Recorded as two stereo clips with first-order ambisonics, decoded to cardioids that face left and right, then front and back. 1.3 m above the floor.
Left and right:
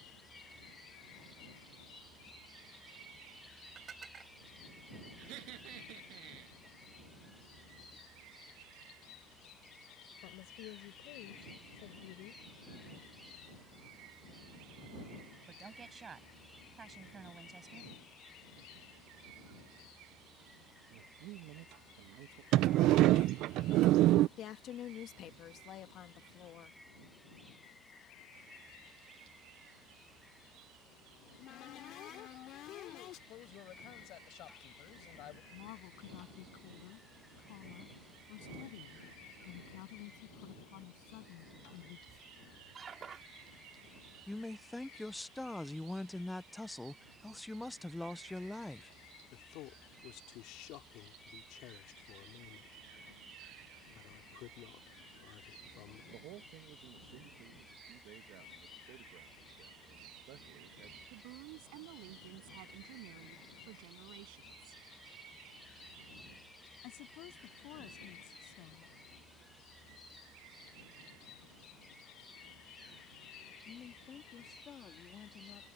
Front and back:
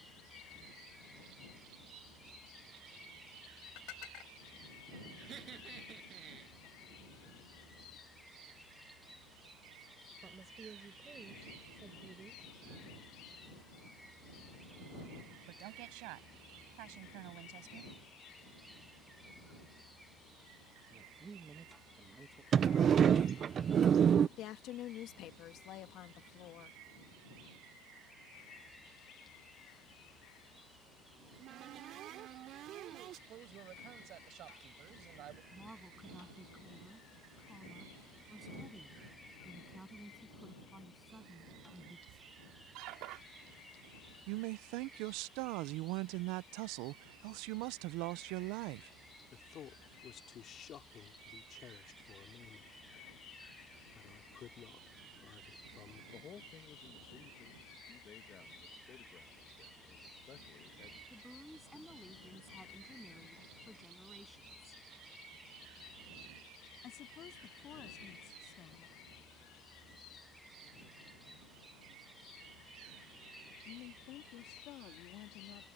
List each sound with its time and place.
3.8 s dishes clattering: 25° right
5.2 s laughter: 120° right
10.2 s a woman speaking: 110° left
15.5 s a woman speaking: 160° right
20.9 s a man speaking: 110° right
22.5 s a sliding door: 120° right
24.4 s a woman speaking: 40° left
31.2 s a cupboard door: 135° left
33.3 s a man speaking: 135° left
35.5 s a woman speaking: 95° left
42.1 s a squeak: 155° right
44.3 s a man speaking: 175° left
49.3 s a man speaking: 55° left
56.1 s a man speaking: 60° right
61.1 s a woman speaking: 90° right
66.8 s a woman speaking: 55° left
73.7 s a man speaking: 35° left